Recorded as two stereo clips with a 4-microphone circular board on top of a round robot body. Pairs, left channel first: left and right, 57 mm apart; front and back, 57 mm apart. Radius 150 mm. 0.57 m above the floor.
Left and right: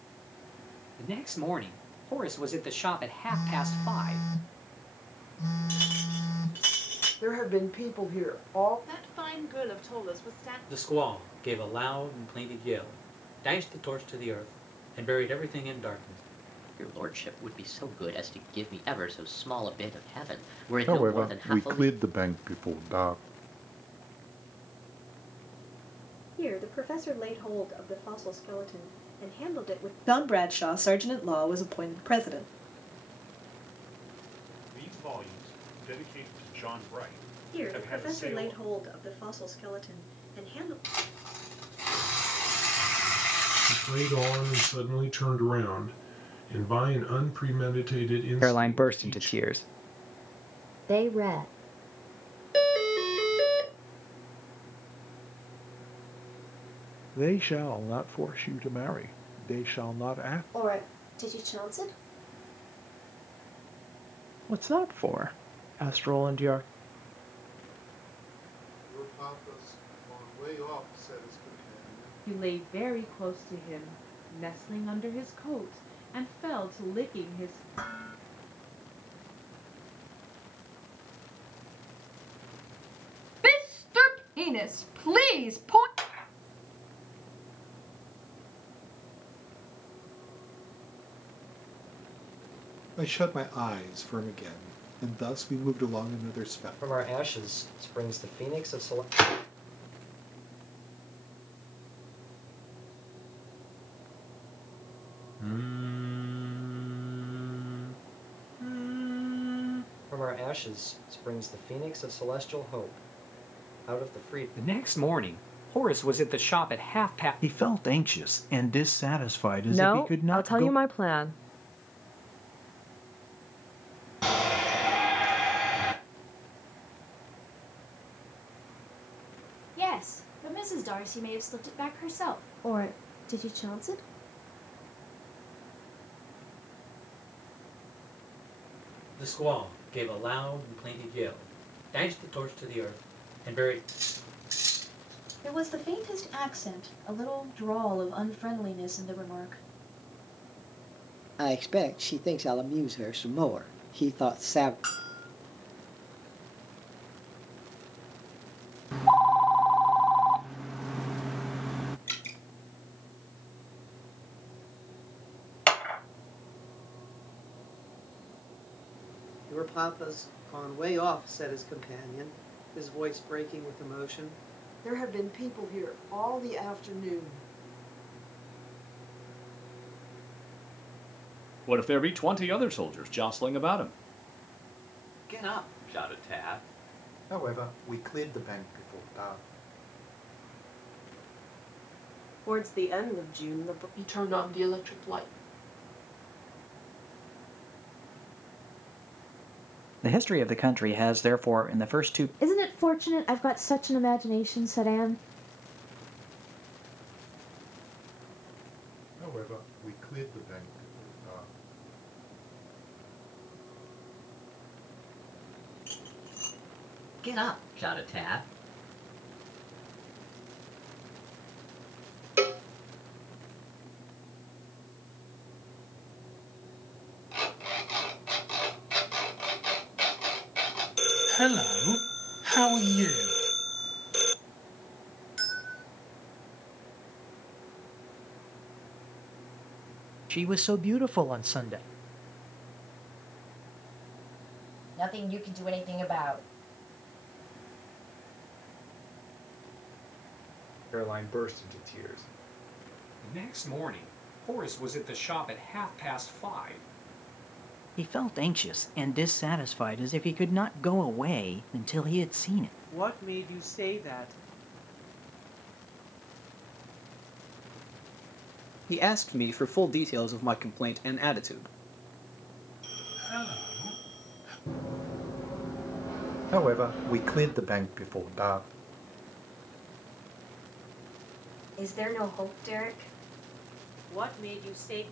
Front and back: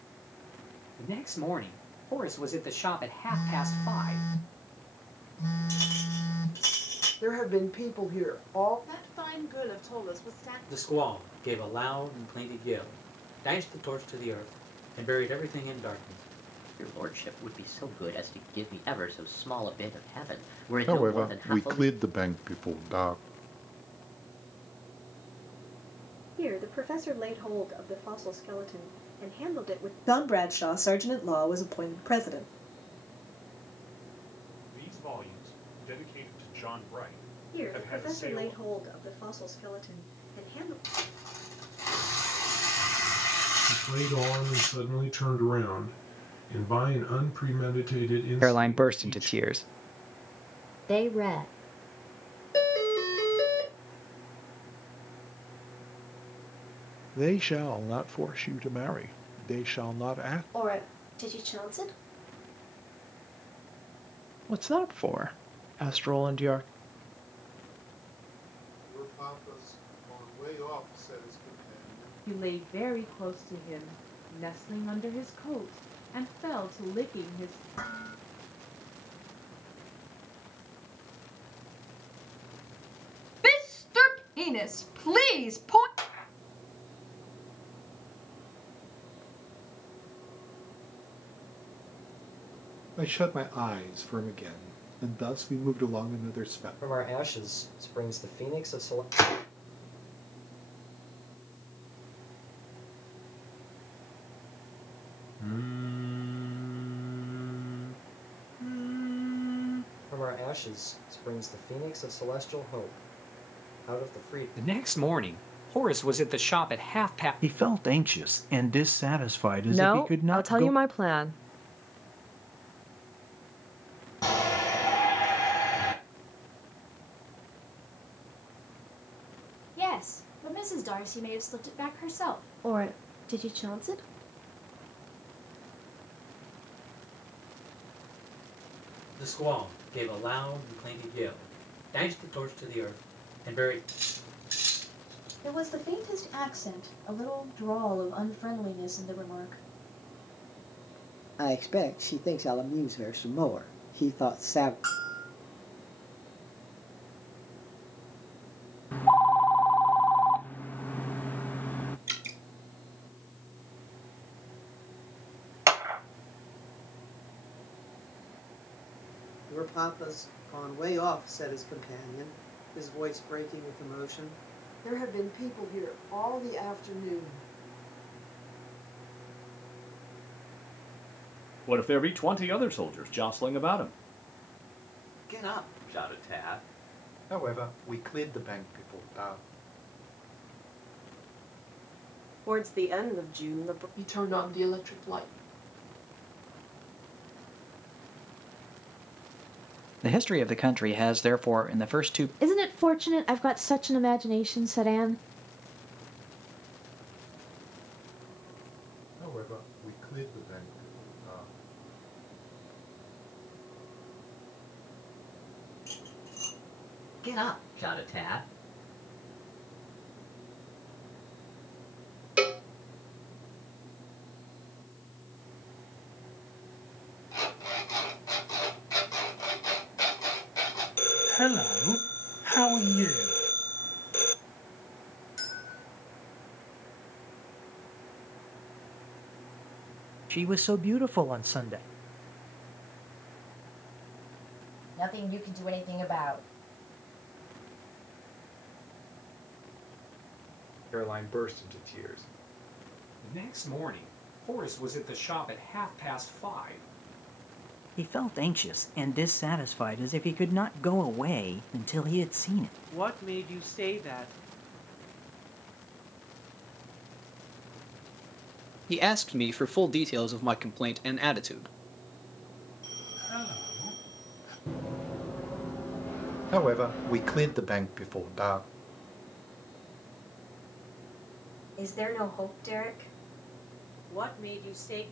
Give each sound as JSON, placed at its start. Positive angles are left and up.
{"t": 1.0, "sound": "a man speaking", "azimuth_deg": 15, "distance_m": 1.5}
{"t": 3.3, "sound": "a phone buzzing", "azimuth_deg": 50, "distance_m": 0.7}
{"t": 5.7, "sound": "a clink", "azimuth_deg": 35, "distance_m": 5.0}
{"t": 7.2, "sound": "a woman speaking", "azimuth_deg": 40, "distance_m": 2.5}
{"t": 8.9, "sound": "a woman speaking", "azimuth_deg": 20, "distance_m": 2.5}
{"t": 10.7, "sound": "a man speaking", "azimuth_deg": 20, "distance_m": 2.5}
{"t": 16.8, "sound": "a man speaking", "azimuth_deg": 15, "distance_m": 1.6}
{"t": 20.9, "sound": "a man speaking", "azimuth_deg": -90, "distance_m": 0.7}
{"t": 26.4, "sound": "a woman speaking", "azimuth_deg": 140, "distance_m": 1.6}
{"t": 30.1, "sound": "a woman speaking", "azimuth_deg": 25, "distance_m": 1.9}
{"t": 34.7, "sound": "a man speaking", "azimuth_deg": 20, "distance_m": 4.0}
{"t": 37.5, "sound": "a woman speaking", "azimuth_deg": 5, "distance_m": 4.0}
{"t": 40.8, "sound": "tearing paper", "azimuth_deg": 35, "distance_m": 6.0}
{"t": 43.7, "sound": "a man speaking", "azimuth_deg": 10, "distance_m": 4.5}
{"t": 48.4, "sound": "a man speaking", "azimuth_deg": 120, "distance_m": 0.6}
{"t": 50.9, "sound": "a woman speaking", "azimuth_deg": -75, "distance_m": 1.0}
{"t": 52.5, "sound": "a doorbell", "azimuth_deg": 0, "distance_m": 3.0}
{"t": 57.1, "sound": "a man speaking", "azimuth_deg": 75, "distance_m": 0.8}
{"t": 60.5, "sound": "a woman speaking", "azimuth_deg": 70, "distance_m": 2.5}
{"t": 64.5, "sound": "a woman speaking", "azimuth_deg": -110, "distance_m": 0.8}
{"t": 68.9, "sound": "a man speaking", "azimuth_deg": 25, "distance_m": 4.0}
{"t": 72.3, "sound": "a woman speaking", "azimuth_deg": 30, "distance_m": 1.5}
{"t": 77.8, "sound": "dishes clattering", "azimuth_deg": 40, "distance_m": 5.5}
{"t": 83.4, "sound": "a shout", "azimuth_deg": -60, "distance_m": 0.8}
{"t": 86.0, "sound": "a clap", "azimuth_deg": 10, "distance_m": 3.0}
{"t": 93.0, "sound": "a man speaking", "azimuth_deg": 165, "distance_m": 1.2}
{"t": 96.8, "sound": "a man speaking", "azimuth_deg": 20, "distance_m": 3.0}
{"t": 99.1, "sound": "a gunshot", "azimuth_deg": 20, "distance_m": 2.5}
{"t": 105.4, "sound": "singing", "azimuth_deg": 10, "distance_m": 4.5}
{"t": 110.1, "sound": "a man speaking", "azimuth_deg": 15, "distance_m": 2.5}
{"t": 114.6, "sound": "a man speaking", "azimuth_deg": 80, "distance_m": 1.1}
{"t": 117.4, "sound": "a man speaking", "azimuth_deg": 135, "distance_m": 0.8}
{"t": 119.7, "sound": "a woman speaking", "azimuth_deg": 105, "distance_m": 0.6}
{"t": 124.2, "sound": "a shout", "azimuth_deg": 10, "distance_m": 4.5}
{"t": 129.8, "sound": "a woman speaking", "azimuth_deg": 40, "distance_m": 3.0}
{"t": 132.6, "sound": "a woman speaking", "azimuth_deg": 115, "distance_m": 0.9}
{"t": 139.2, "sound": "a man speaking", "azimuth_deg": 20, "distance_m": 3.5}
{"t": 143.9, "sound": "cutlery clinking", "azimuth_deg": -130, "distance_m": 1.2}
{"t": 145.4, "sound": "a woman speaking", "azimuth_deg": 15, "distance_m": 5.0}
{"t": 151.4, "sound": "a man speaking", "azimuth_deg": -5, "distance_m": 1.1}
{"t": 154.8, "sound": "a bell", "azimuth_deg": 0, "distance_m": 2.5}
{"t": 158.9, "sound": "a phone ringing", "azimuth_deg": 0, "distance_m": 0.6}
{"t": 162.1, "sound": "dripping", "azimuth_deg": 140, "distance_m": 2.0}
{"t": 165.7, "sound": "a clap", "azimuth_deg": 155, "distance_m": 1.7}
{"t": 169.5, "sound": "a man speaking", "azimuth_deg": 20, "distance_m": 2.0}
{"t": 174.8, "sound": "a woman speaking", "azimuth_deg": 5, "distance_m": 2.5}
{"t": 181.7, "sound": "a man speaking", "azimuth_deg": 20, "distance_m": 1.2}
{"t": 185.3, "sound": "a man speaking", "azimuth_deg": 30, "distance_m": 3.0}
{"t": 187.3, "sound": "a man speaking", "azimuth_deg": 60, "distance_m": 2.0}
{"t": 192.5, "sound": "a woman speaking", "azimuth_deg": 135, "distance_m": 1.9}
{"t": 194.0, "sound": "a woman speaking", "azimuth_deg": 30, "distance_m": 4.5}
{"t": 200.0, "sound": "a man speaking", "azimuth_deg": -115, "distance_m": 0.7}
{"t": 202.4, "sound": "a woman speaking", "azimuth_deg": 105, "distance_m": 0.8}
{"t": 209.2, "sound": "a man speaking", "azimuth_deg": 10, "distance_m": 5.0}
{"t": 215.9, "sound": "cutlery clinking", "azimuth_deg": 35, "distance_m": 3.5}
{"t": 217.2, "sound": "a man speaking", "azimuth_deg": 10, "distance_m": 5.0}
{"t": 222.4, "sound": "a cowbell", "azimuth_deg": -120, "distance_m": 0.8}
{"t": 227.3, "sound": "an alarm clock", "azimuth_deg": 15, "distance_m": 3.0}
{"t": 231.0, "sound": "a man speaking", "azimuth_deg": 5, "distance_m": 0.7}
{"t": 235.4, "sound": "a bell", "azimuth_deg": 15, "distance_m": 3.0}
{"t": 240.3, "sound": "a man speaking", "azimuth_deg": -150, "distance_m": 0.7}
{"t": 245.0, "sound": "a woman speaking", "azimuth_deg": 10, "distance_m": 6.0}
{"t": 250.9, "sound": "a man speaking", "azimuth_deg": 55, "distance_m": 3.0}
{"t": 253.2, "sound": "a man speaking", "azimuth_deg": 10, "distance_m": 5.5}
{"t": 258.0, "sound": "a man speaking", "azimuth_deg": 30, "distance_m": 0.7}
{"t": 262.9, "sound": "a woman speaking", "azimuth_deg": 60, "distance_m": 1.6}
{"t": 268.9, "sound": "a man speaking", "azimuth_deg": 90, "distance_m": 1.0}
{"t": 272.8, "sound": "a man speaking", "azimuth_deg": 15, "distance_m": 5.0}
{"t": 274.7, "sound": "running footsteps", "azimuth_deg": 85, "distance_m": 1.2}
{"t": 276.5, "sound": "a man speaking", "azimuth_deg": -95, "distance_m": 1.1}
{"t": 281.8, "sound": "a woman speaking", "azimuth_deg": 40, "distance_m": 4.0}
{"t": 284.1, "sound": "a woman speaking", "azimuth_deg": 30, "distance_m": 3.0}